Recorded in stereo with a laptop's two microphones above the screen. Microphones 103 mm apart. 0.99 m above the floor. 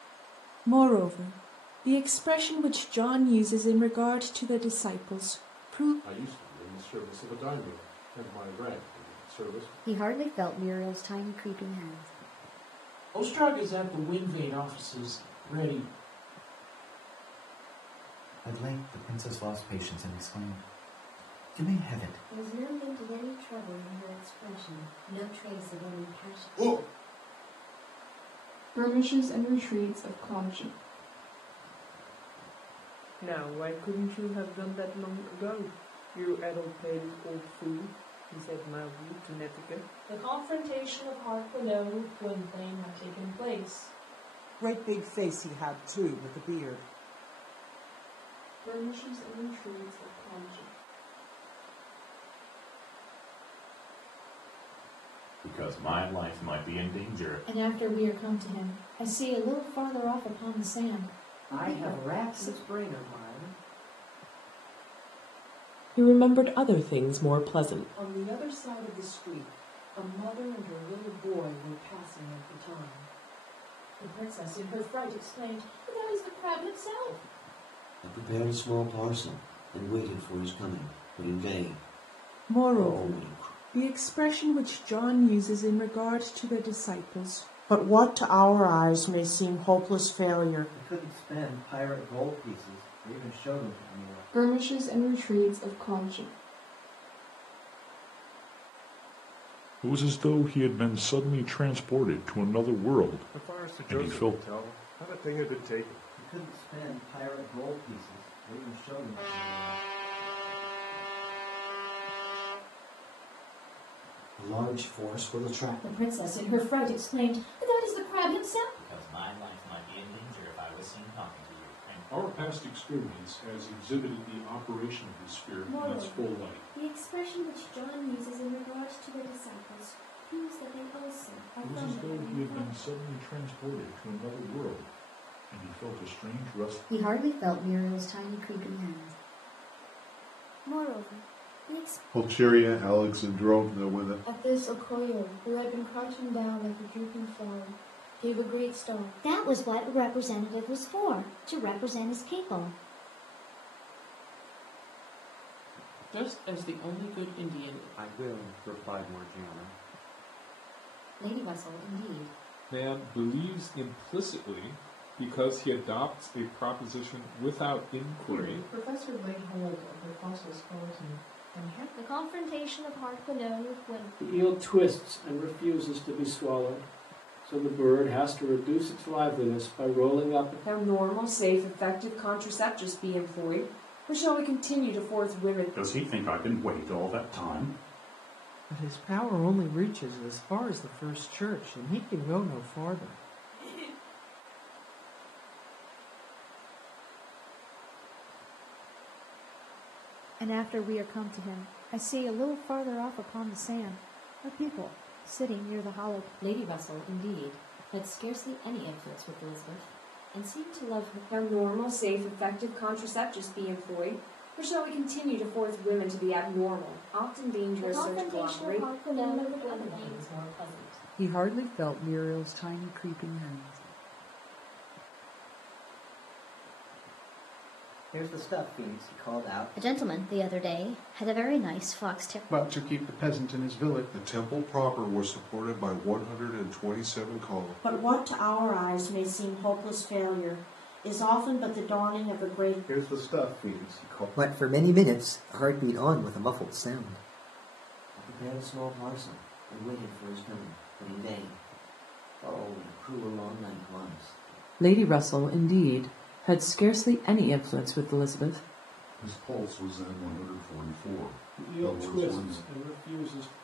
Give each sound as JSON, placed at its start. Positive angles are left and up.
{"t": 0.7, "sound": "a woman speaking", "side_deg": -50, "distance_m": 0.7}
{"t": 6.0, "sound": "a man speaking", "side_deg": -75, "distance_m": 3.5}
{"t": 9.9, "sound": "a woman speaking", "side_deg": -20, "distance_m": 0.7}
{"t": 13.1, "sound": "a man speaking", "side_deg": -60, "distance_m": 4.5}
{"t": 18.4, "sound": "a man speaking", "side_deg": 30, "distance_m": 2.0}
{"t": 22.3, "sound": "a woman speaking", "side_deg": -75, "distance_m": 4.5}
{"t": 26.6, "sound": "a shout", "side_deg": -45, "distance_m": 3.0}
{"t": 28.8, "sound": "a woman speaking", "side_deg": -80, "distance_m": 1.3}
{"t": 33.2, "sound": "a woman speaking", "side_deg": 20, "distance_m": 0.8}
{"t": 40.1, "sound": "a woman speaking", "side_deg": -60, "distance_m": 4.5}
{"t": 44.6, "sound": "a woman speaking", "side_deg": -30, "distance_m": 0.7}
{"t": 48.6, "sound": "a woman speaking", "side_deg": 45, "distance_m": 3.0}
{"t": 55.4, "sound": "a man speaking", "side_deg": 45, "distance_m": 2.0}
{"t": 57.5, "sound": "a woman speaking", "side_deg": 65, "distance_m": 2.5}
{"t": 61.5, "sound": "a man speaking", "side_deg": -35, "distance_m": 2.5}
{"t": 66.0, "sound": "a woman speaking", "side_deg": 60, "distance_m": 0.5}
{"t": 68.0, "sound": "a woman speaking", "side_deg": -65, "distance_m": 4.5}
{"t": 74.0, "sound": "a woman speaking", "side_deg": -60, "distance_m": 3.5}
{"t": 78.0, "sound": "a man speaking", "side_deg": 70, "distance_m": 1.8}
{"t": 82.5, "sound": "a woman speaking", "side_deg": 35, "distance_m": 0.6}
{"t": 87.7, "sound": "a woman speaking", "side_deg": 45, "distance_m": 0.7}
{"t": 90.8, "sound": "a man speaking", "side_deg": 25, "distance_m": 2.5}
{"t": 94.3, "sound": "a woman speaking", "side_deg": -45, "distance_m": 1.6}
{"t": 99.8, "sound": "a man speaking", "side_deg": 5, "distance_m": 0.5}
{"t": 103.3, "sound": "a man speaking", "side_deg": 30, "distance_m": 0.8}
{"t": 106.2, "sound": "a man speaking", "side_deg": 40, "distance_m": 3.5}
{"t": 109.2, "sound": "a trumpet", "side_deg": 45, "distance_m": 2.5}
{"t": 114.4, "sound": "a man speaking", "side_deg": -80, "distance_m": 3.0}
{"t": 115.8, "sound": "a woman speaking", "side_deg": 75, "distance_m": 2.5}
{"t": 118.8, "sound": "a man speaking", "side_deg": -60, "distance_m": 4.5}
{"t": 122.1, "sound": "a man speaking", "side_deg": -20, "distance_m": 2.5}
{"t": 125.7, "sound": "a woman speaking", "side_deg": 85, "distance_m": 1.6}
{"t": 131.6, "sound": "a man speaking", "side_deg": 0, "distance_m": 1.0}
{"t": 136.9, "sound": "a woman speaking", "side_deg": -30, "distance_m": 2.0}
{"t": 140.7, "sound": "a woman speaking", "side_deg": 30, "distance_m": 0.7}
{"t": 142.1, "sound": "a man speaking", "side_deg": -25, "distance_m": 0.8}
{"t": 144.2, "sound": "a woman speaking", "side_deg": 65, "distance_m": 3.0}
{"t": 149.2, "sound": "a woman speaking", "side_deg": 70, "distance_m": 1.3}
{"t": 156.1, "sound": "a woman speaking", "side_deg": 65, "distance_m": 1.2}
{"t": 158.0, "sound": "a man speaking", "side_deg": -25, "distance_m": 0.8}
{"t": 161.2, "sound": "a woman speaking", "side_deg": -45, "distance_m": 2.0}
{"t": 162.7, "sound": "a man speaking", "side_deg": 50, "distance_m": 0.8}
{"t": 168.3, "sound": "a woman speaking", "side_deg": -55, "distance_m": 4.5}
{"t": 172.0, "sound": "a woman speaking", "side_deg": 10, "distance_m": 1.7}
{"t": 174.2, "sound": "a man speaking", "side_deg": 5, "distance_m": 2.0}
{"t": 180.7, "sound": "a woman speaking", "side_deg": 55, "distance_m": 1.7}
{"t": 185.8, "sound": "a man speaking", "side_deg": -25, "distance_m": 1.0}
{"t": 188.7, "sound": "a woman speaking", "side_deg": 20, "distance_m": 0.8}
{"t": 193.5, "sound": "a giggle", "side_deg": 25, "distance_m": 3.5}
{"t": 200.4, "sound": "a woman speaking", "side_deg": -25, "distance_m": 0.5}
{"t": 206.4, "sound": "a woman speaking", "side_deg": 55, "distance_m": 1.3}
{"t": 211.3, "sound": "a woman speaking", "side_deg": -70, "distance_m": 2.5}
{"t": 217.8, "sound": "a woman speaking", "side_deg": -70, "distance_m": 3.5}
{"t": 219.2, "sound": "a woman speaking", "side_deg": -60, "distance_m": 4.0}
{"t": 221.2, "sound": "a woman speaking", "side_deg": 25, "distance_m": 0.5}
{"t": 228.1, "sound": "a man speaking", "side_deg": 40, "distance_m": 1.6}
{"t": 229.8, "sound": "a woman speaking", "side_deg": -5, "distance_m": 0.7}
{"t": 232.5, "sound": "a man speaking", "side_deg": 10, "distance_m": 1.4}
{"t": 234.1, "sound": "a man speaking", "side_deg": -10, "distance_m": 1.0}
{"t": 237.8, "sound": "a woman speaking", "side_deg": 75, "distance_m": 1.5}
{"t": 242.9, "sound": "a man speaking", "side_deg": 40, "distance_m": 1.5}
{"t": 244.4, "sound": "a man speaking", "side_deg": -35, "distance_m": 0.9}
{"t": 248.2, "sound": "a man speaking", "side_deg": -40, "distance_m": 2.5}
{"t": 254.8, "sound": "a woman speaking", "side_deg": 35, "distance_m": 0.5}
{"t": 259.2, "sound": "a man speaking", "side_deg": -15, "distance_m": 3.5}
{"t": 261.6, "sound": "a man speaking", "side_deg": -85, "distance_m": 3.5}